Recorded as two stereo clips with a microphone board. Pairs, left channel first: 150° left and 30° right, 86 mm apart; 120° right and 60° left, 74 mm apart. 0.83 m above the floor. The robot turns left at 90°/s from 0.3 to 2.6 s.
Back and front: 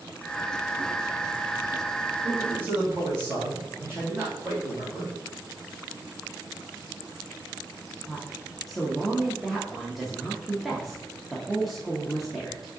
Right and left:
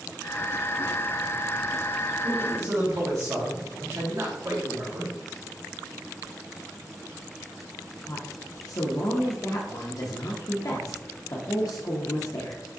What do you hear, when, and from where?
2.2 s a man speaking: 60° left, 1.7 m; by 5.1 s 25° left, 1.7 m
8.1 s a woman speaking: 120° right, 0.7 m